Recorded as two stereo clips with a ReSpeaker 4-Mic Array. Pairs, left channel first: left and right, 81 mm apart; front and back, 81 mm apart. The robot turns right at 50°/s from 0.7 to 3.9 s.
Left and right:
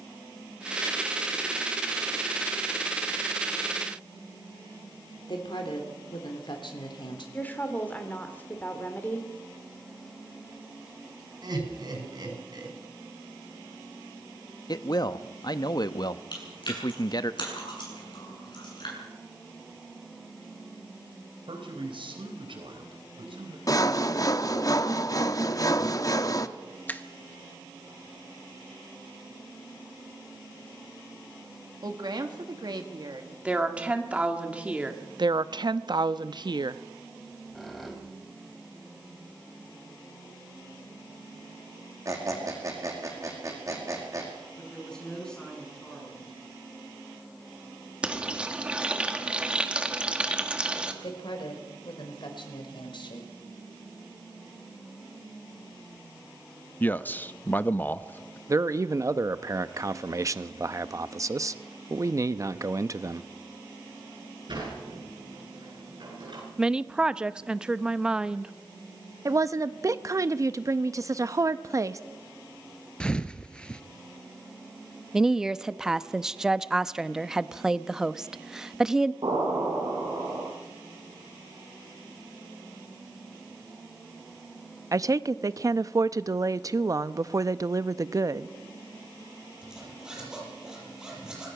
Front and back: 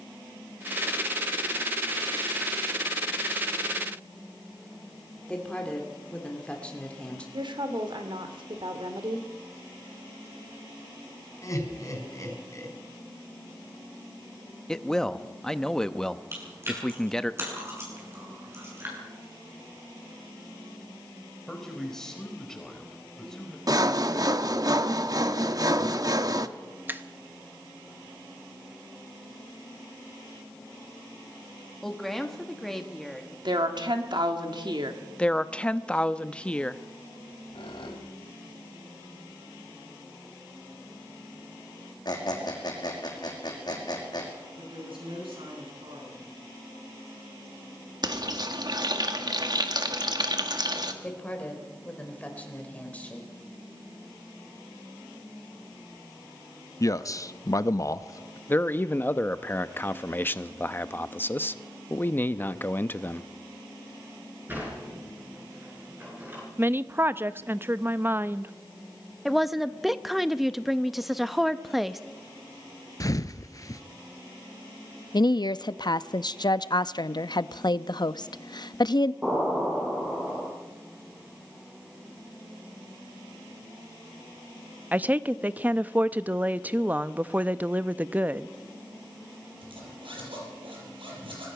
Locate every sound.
5.3 s a woman speaking: 75° left, 2.5 m
7.3 s a woman speaking: 160° left, 2.5 m
11.4 s laughter: 55° right, 5.5 m
14.7 s a man speaking: 80° left, 0.7 m
16.3 s chewing: 120° left, 8.5 m
21.5 s a man speaking: 85° right, 4 m
23.7 s sawing: 135° left, 0.8 m
26.9 s a finger snap: 140° left, 0.9 m
31.8 s a woman speaking: 85° right, 1.5 m
33.5 s a woman speaking: 165° right, 2 m
35.2 s a woman speaking: 75° right, 0.7 m
37.2 s a squeak: 5° left, 3.5 m
42.0 s a squeak: 40° right, 4.5 m
44.6 s a woman speaking: 170° left, 9 m
48.0 s frying: 165° right, 1.6 m
51.0 s a woman speaking: 70° left, 4 m
56.8 s a man speaking: 30° left, 0.7 m
58.5 s a man speaking: 60° right, 0.8 m
64.5 s a sliding door: 115° right, 8.5 m
66.6 s a woman speaking: 160° right, 0.5 m
69.2 s a woman speaking: 95° right, 0.6 m
73.0 s a thud: 15° left, 1.0 m
75.1 s a woman speaking: 5° right, 0.6 m
79.2 s an explosion: 110° right, 10 m
84.9 s a woman speaking: 115° right, 0.6 m
89.6 s a zipper: 170° right, 7 m